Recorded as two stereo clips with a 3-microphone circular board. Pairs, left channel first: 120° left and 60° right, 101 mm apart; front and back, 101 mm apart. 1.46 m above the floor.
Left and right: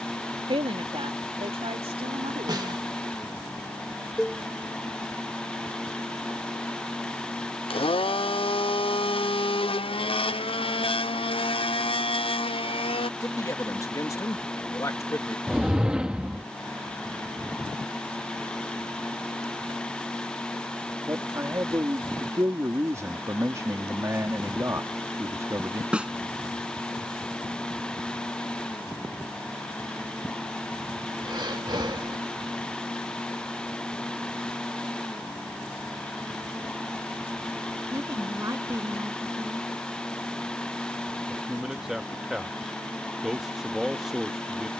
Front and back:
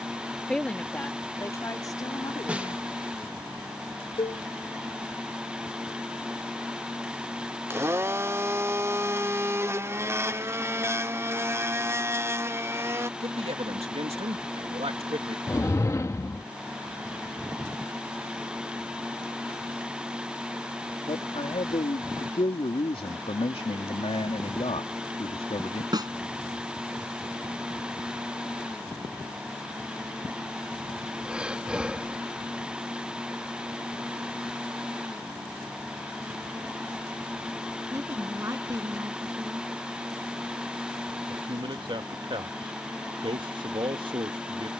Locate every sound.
0.5 s a woman speaking: 85° right; by 3.0 s 40° right
2.5 s a snare drum: 105° right
4.2 s a cowbell: 30° left
7.7 s a blender: 120° left
13.2 s a man speaking: straight behind
15.5 s a whoosh: 15° left
21.1 s a man speaking: straight ahead
25.9 s a snare drum: 135° right
31.2 s breathing: 100° right
37.9 s a woman speaking: 120° right
41.3 s a man speaking: 145° right